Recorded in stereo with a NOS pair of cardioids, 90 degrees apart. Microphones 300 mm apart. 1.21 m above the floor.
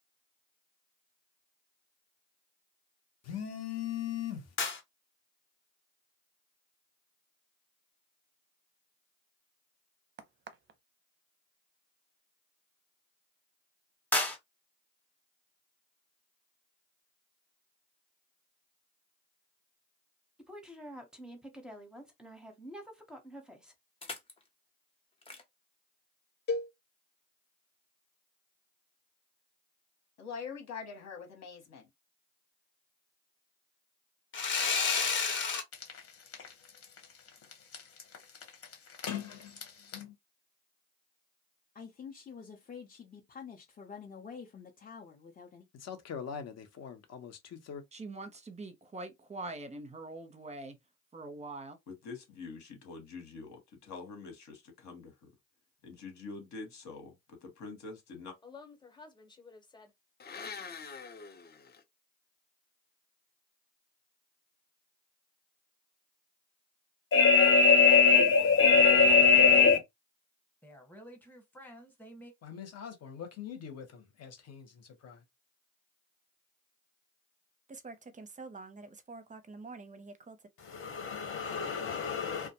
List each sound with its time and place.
3.2 s a phone buzzing: 60° left, 0.8 m
4.6 s a clap: 45° left, 0.9 m
10.2 s a crack: 40° right, 0.5 m
14.1 s a clap: 5° left, 0.9 m
20.4 s a woman speaking: 5° right, 0.8 m
24.0 s crushing: 20° left, 0.7 m
26.5 s a cowbell: 35° left, 0.6 m
30.2 s a woman speaking: 70° left, 1.3 m
34.3 s sawing: 40° left, 0.9 m
35.7 s frying: 50° left, 1.1 m
39.1 s a sliding door: 55° left, 1.0 m
41.8 s a man speaking: 30° left, 0.6 m
45.7 s a man speaking: 60° left, 0.8 m
47.9 s a woman speaking: 20° right, 0.7 m
51.9 s a man speaking: 70° left, 1.3 m
58.4 s a woman speaking: 15° left, 0.9 m
60.2 s a blender: 35° left, 0.6 m
67.1 s an alarm: 40° left, 0.9 m
70.6 s a woman speaking: 5° left, 1.1 m
72.4 s a man speaking: 55° left, 1.1 m
77.7 s a woman speaking: 25° right, 0.6 m
80.6 s breathing: 45° left, 1.0 m